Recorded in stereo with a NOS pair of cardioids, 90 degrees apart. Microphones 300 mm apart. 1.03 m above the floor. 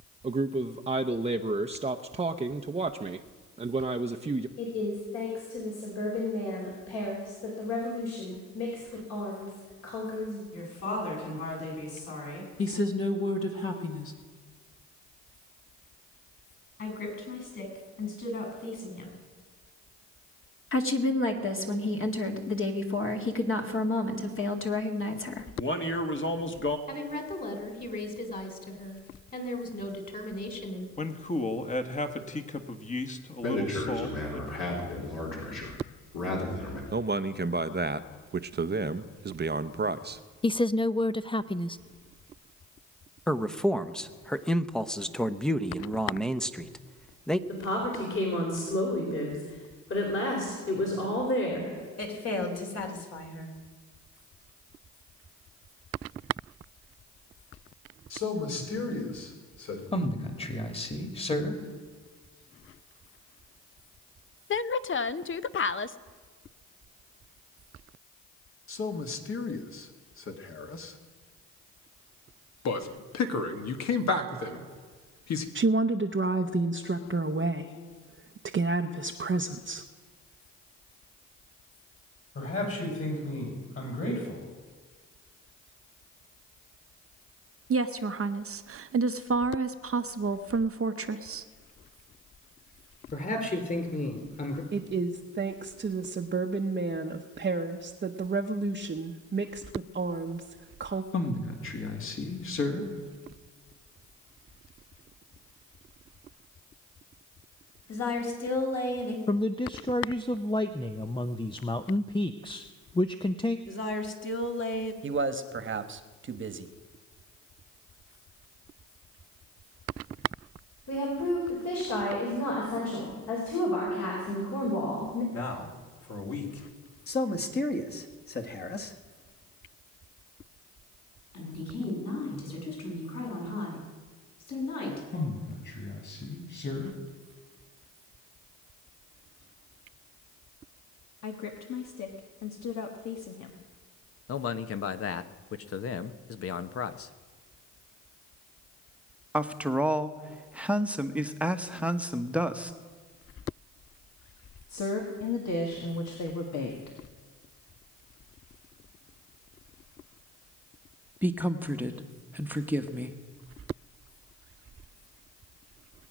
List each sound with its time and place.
0.2 s a man speaking: 20° right, 0.7 m
4.6 s a woman speaking: 60° left, 5 m
10.5 s a woman speaking: 55° left, 9.5 m
12.6 s a woman speaking: 50° left, 1.7 m
16.8 s a woman speaking: 45° left, 7.5 m
20.7 s a woman speaking: 45° left, 2 m
25.6 s a man speaking: 40° left, 1.7 m
26.9 s a woman speaking: 30° left, 3.5 m
31.0 s a man speaking: 25° left, 1.4 m
33.4 s a man speaking: 65° left, 4 m
36.9 s a man speaking: 35° right, 0.7 m
40.4 s a woman speaking: 20° left, 0.5 m
43.3 s a man speaking: straight ahead, 0.8 m
47.5 s a woman speaking: 45° left, 4 m
52.0 s a woman speaking: 55° left, 4 m
58.1 s a man speaking: 60° left, 4.5 m
59.9 s a man speaking: 20° left, 2 m
64.5 s a woman speaking: 45° left, 0.7 m
68.7 s a man speaking: 45° left, 1.9 m
72.7 s a man speaking: 65° left, 1.6 m
75.5 s a woman speaking: 40° right, 0.7 m
82.3 s a man speaking: 45° left, 7.5 m
87.7 s a woman speaking: 50° right, 0.8 m
93.1 s a man speaking: 30° left, 4 m
94.7 s a woman speaking: 35° right, 0.9 m
101.1 s a man speaking: 50° left, 2.5 m
107.9 s a woman speaking: 60° left, 5 m
109.3 s a man speaking: 15° left, 0.6 m
113.7 s a woman speaking: 40° left, 2.5 m
115.0 s a man speaking: 40° right, 1.2 m
120.9 s a woman speaking: 65° left, 5 m
125.3 s a man speaking: 55° left, 4 m
127.1 s a man speaking: 35° left, 1.9 m
131.3 s a woman speaking: 60° left, 8 m
135.1 s a man speaking: 40° left, 7.5 m
141.2 s a woman speaking: 70° left, 1.4 m
144.3 s a man speaking: 50° left, 1.0 m
149.3 s a man speaking: 5° right, 1.0 m
154.7 s a woman speaking: 70° left, 1.9 m
161.2 s a woman speaking: 5° right, 1.1 m